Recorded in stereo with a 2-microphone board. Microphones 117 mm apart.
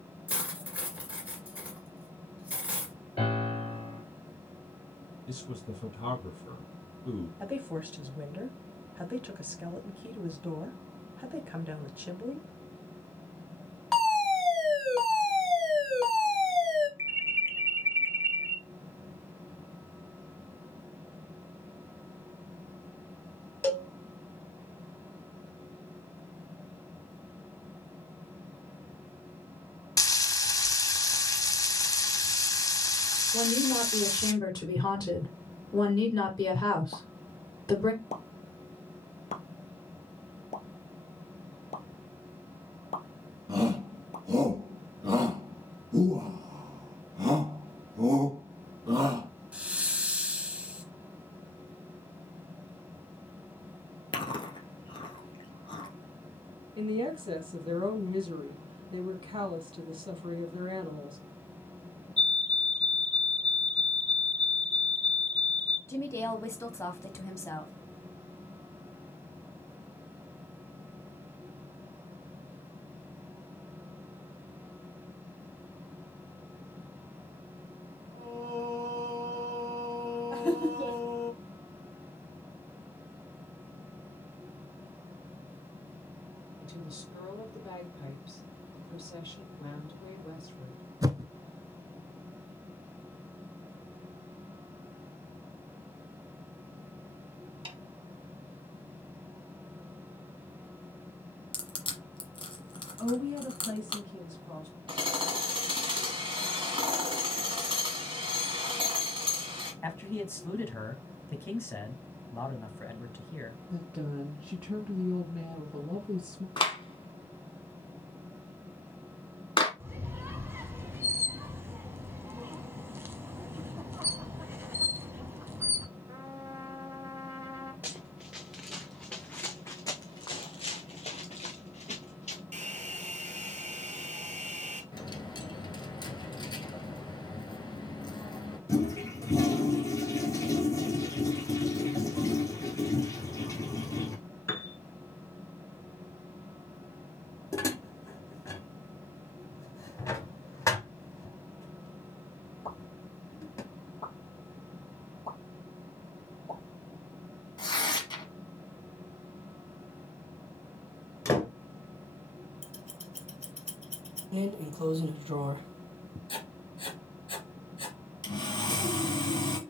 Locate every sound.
0.3 s cutlery clinking: 15° right (ahead or behind), 2.0 m
3.2 s a piano: 50° left (ahead or behind), 2.5 m
5.3 s a man speaking: 45° left (ahead or behind), 2.5 m
7.4 s a woman speaking: 15° right (ahead or behind), 1.1 m
13.9 s a fire alarm: 5° left (ahead or behind), 1.9 m
17.0 s an alarm: 25° right (ahead or behind), 0.9 m
23.6 s a cowbell: 15° left (ahead or behind), 0.9 m
30.0 s frying: 30° left (ahead or behind), 0.6 m
33.3 s a woman speaking: 40° left (ahead or behind), 2.5 m
36.9 s a pop: 80° left, 0.6 m
43.5 s a shout: 35° right (ahead or behind), 1.6 m
49.5 s a hiss: 10° right (ahead or behind), 1.0 m
54.1 s chewing: 45° left (ahead or behind), 1.2 m
56.8 s a woman speaking: 45° right (ahead or behind), 1.3 m
62.2 s a fire alarm: 15° left (ahead or behind), 2 m
65.9 s a woman speaking: 25° left (ahead or behind), 1.3 m
78.1 s singing: 25° left (ahead or behind), 1.4 m
80.3 s laughter: 15° left (ahead or behind), 2.0 m
86.6 s a woman speaking: 40° left (ahead or behind), 2.5 m
91.0 s a whoosh: 30° right (ahead or behind), 0.6 m
97.7 s a snare drum: 45° right (ahead or behind), 1.0 m
101.5 s crushing: 50° left (ahead or behind), 1.4 m
103.0 s a woman speaking: 20° right (ahead or behind), 2.5 m
104.9 s hammering: 45° right (ahead or behind), 1.6 m
109.8 s a man speaking: 20° left (ahead or behind), 1.3 m
113.7 s a woman speaking: 15° right (ahead or behind), 1.7 m
116.6 s a clap: 45° left (ahead or behind), 1.5 m
119.8 s a squeak: 20° right (ahead or behind), 0.7 m
126.1 s a trumpet: 30° right (ahead or behind), 1.3 m
127.8 s running footsteps: 15° right (ahead or behind), 1.5 m; by 132.4 s 80° left, 1.7 m
132.5 s a hair dryer: 85° right, 0.7 m
134.9 s a dropped coin: 40° left (ahead or behind), 0.8 m
138.7 s a toilet flushing: 30° left (ahead or behind), 1.0 m
144.5 s a piano: 25° left (ahead or behind), 0.8 m
147.5 s dishes clattering: 25° left (ahead or behind), 0.8 m
152.7 s a pop: 50° left (ahead or behind), 1.8 m
157.6 s tearing paper: 40° left (ahead or behind), 1.2 m
161.2 s a door slam: 25° left (ahead or behind), 1.8 m
162.6 s scissors: 70° right (ahead or behind), 1.5 m
164.3 s a drawer: 50° right (ahead or behind), 0.7 m
166.3 s writing: 45° left (ahead or behind), 2.5 m
168.2 s sawing: 40° left (ahead or behind), 3 m